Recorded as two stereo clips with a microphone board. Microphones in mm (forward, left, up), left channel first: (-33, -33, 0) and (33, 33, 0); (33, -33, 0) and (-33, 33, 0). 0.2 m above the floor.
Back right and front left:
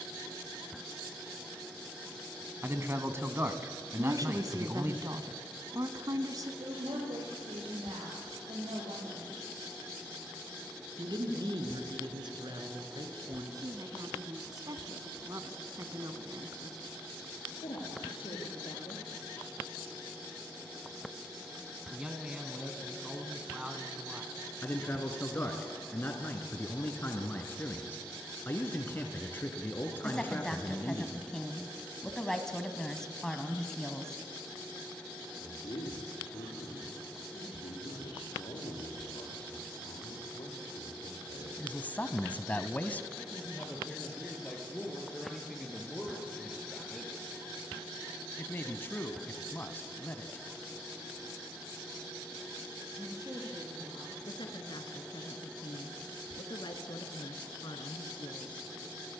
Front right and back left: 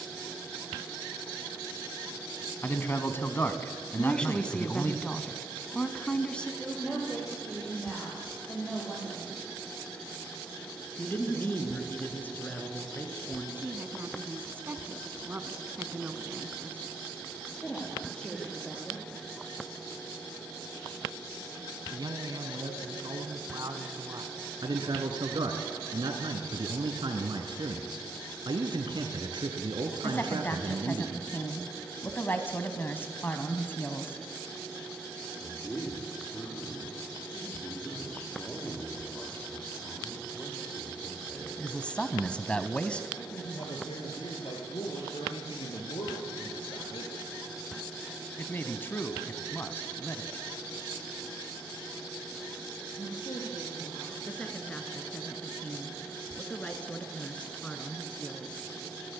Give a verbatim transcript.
I didn't travel till dark, and that night for the only daughter, or kinder sister. There's no place for you now, and no one else. You didn't mean Mercy didn't travel, right? Or I can't even suspect it. Love it. I can know the answer. What else? Curious about it. Young man lives in a golden cloud in the light. I didn't travel till dark, and that night for the only time in my experience. I used enchanting a trick of the old time. The second doctor presently came, with the right sort of nurse, hard on his heels. It is the suddenness of that waste. It may be true, if it must. Let it. The second doctor presently came, with the right sort of nurse, hard on his heels.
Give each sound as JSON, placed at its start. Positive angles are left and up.
{"t": 2.6, "sound": "a man speaking", "azimuth_deg": 5, "distance_m": 1.3}
{"t": 4.0, "sound": "a woman speaking", "azimuth_deg": 30, "distance_m": 1.3}
{"t": 6.6, "sound": "a woman speaking", "azimuth_deg": 35, "distance_m": 7.5}
{"t": 11.0, "sound": "a man speaking", "azimuth_deg": 20, "distance_m": 3.0}
{"t": 13.5, "sound": "a woman speaking", "azimuth_deg": 75, "distance_m": 1.4}
{"t": 17.6, "sound": "a woman speaking", "azimuth_deg": -125, "distance_m": 5.0}
{"t": 21.9, "sound": "a man speaking", "azimuth_deg": 120, "distance_m": 1.8}
{"t": 24.6, "sound": "a man speaking", "azimuth_deg": 160, "distance_m": 2.0}
{"t": 30.0, "sound": "a woman speaking", "azimuth_deg": -60, "distance_m": 1.6}
{"t": 35.4, "sound": "a man speaking", "azimuth_deg": -120, "distance_m": 6.0}
{"t": 41.6, "sound": "a man speaking", "azimuth_deg": -100, "distance_m": 1.0}
{"t": 43.2, "sound": "a man speaking", "azimuth_deg": -45, "distance_m": 5.0}
{"t": 48.4, "sound": "a man speaking", "azimuth_deg": -90, "distance_m": 1.2}
{"t": 52.9, "sound": "a woman speaking", "azimuth_deg": -10, "distance_m": 4.5}
{"t": 54.3, "sound": "a woman speaking", "azimuth_deg": -120, "distance_m": 2.0}